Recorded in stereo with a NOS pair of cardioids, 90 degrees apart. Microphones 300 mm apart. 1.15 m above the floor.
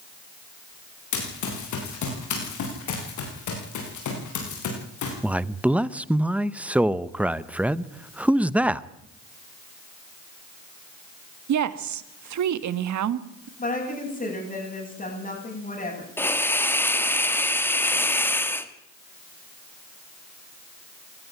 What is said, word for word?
Why, bless my soul, cried Fred. Who's that? Yes, three anyhow. But I can consider that it has done nothing whatever.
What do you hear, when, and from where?
1.1 s running footsteps: 65° left, 7.5 m
5.2 s a man speaking: 5° right, 0.9 m
11.5 s a woman speaking: 65° right, 1.6 m
13.6 s a woman speaking: 25° left, 9.5 m
16.2 s a hiss: 5° left, 1.5 m